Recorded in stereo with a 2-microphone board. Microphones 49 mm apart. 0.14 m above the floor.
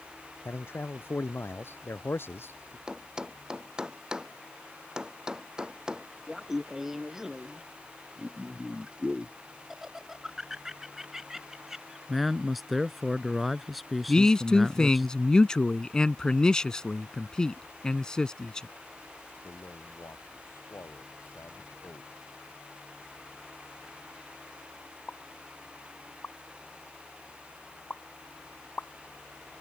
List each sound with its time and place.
0.5 s a man speaking: 50° left (ahead or behind)
2.9 s a thud: 20° right (ahead or behind)
6.3 s laughter: 5° right (ahead or behind)
12.1 s a man speaking: centre (ahead or behind)
14.1 s a man speaking: 15° left (ahead or behind)
19.4 s a man speaking: 65° left (ahead or behind)
25.1 s a pop: 40° left (ahead or behind)